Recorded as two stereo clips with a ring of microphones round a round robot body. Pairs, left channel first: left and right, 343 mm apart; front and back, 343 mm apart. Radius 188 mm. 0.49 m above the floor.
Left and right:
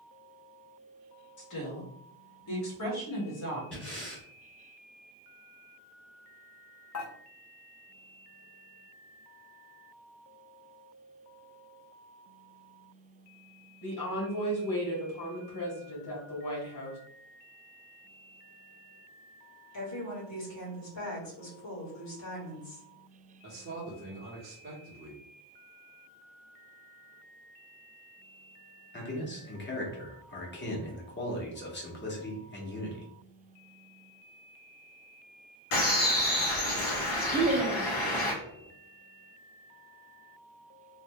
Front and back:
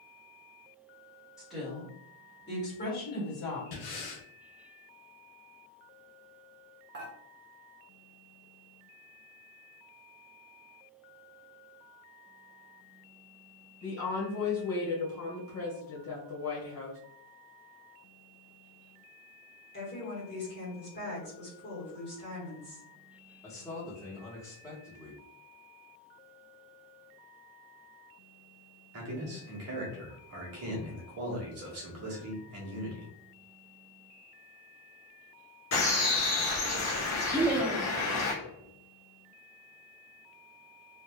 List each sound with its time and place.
1.4 s a woman speaking: 95° left, 2.0 m; by 3.6 s 50° left, 2 m
3.7 s breathing: 5° left, 1.5 m
6.9 s dishes clattering: 120° left, 0.9 m
13.8 s a woman speaking: 50° left, 1.9 m
19.7 s a woman speaking: 60° left, 2.0 m
23.4 s a man speaking: 75° right, 1.3 m
28.9 s a man speaking: 140° left, 1.3 m
35.7 s a bird: 50° left, 1.4 m
37.3 s laughter: 110° right, 0.8 m